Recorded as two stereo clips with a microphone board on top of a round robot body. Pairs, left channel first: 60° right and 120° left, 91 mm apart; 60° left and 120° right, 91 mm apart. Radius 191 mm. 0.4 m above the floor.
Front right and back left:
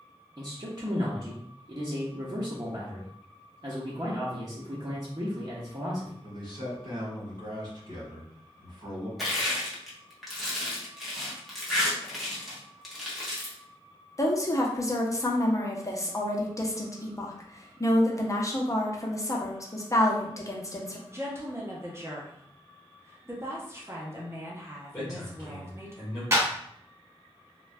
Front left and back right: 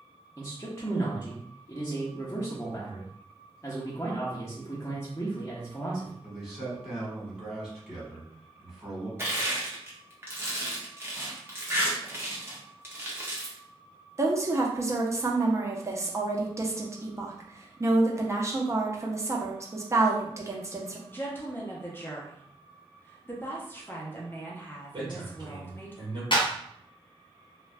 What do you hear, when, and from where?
0.4 s a man speaking: 110° left, 0.9 m
6.2 s a man speaking: 160° left, 1.8 m
9.2 s crushing: 155° right, 1.3 m
14.2 s a woman speaking: 85° right, 0.9 m
21.1 s a woman speaking: 100° left, 1.1 m
24.9 s a man speaking: 135° right, 1.4 m
26.3 s a clap: 65° left, 1.5 m